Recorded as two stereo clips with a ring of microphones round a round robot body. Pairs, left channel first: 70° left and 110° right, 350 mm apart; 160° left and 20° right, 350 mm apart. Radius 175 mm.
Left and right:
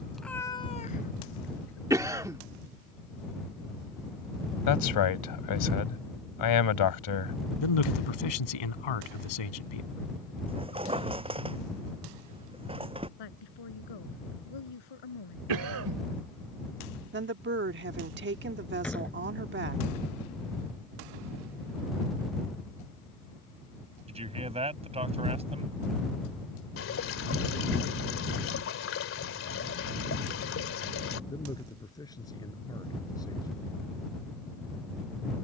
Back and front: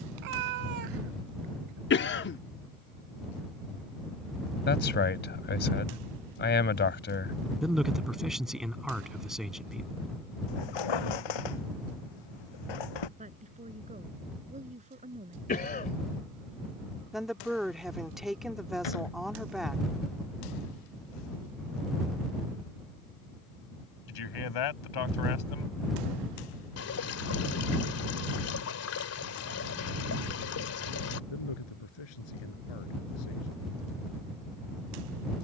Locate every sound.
0.1 s a cat meowing: 25° right; by 1.8 s 15° left
1.9 s a cough: 175° left
4.7 s a man speaking: 95° left
7.6 s a man speaking: 65° left
10.5 s a squeak: 170° left
13.2 s a woman speaking: 50° left
15.5 s a cough: 140° right
17.1 s a woman speaking: 110° right
18.8 s a door slam: 155° left
24.1 s a man speaking: 175° left
26.8 s dripping: 115° left
31.3 s a man speaking: 145° left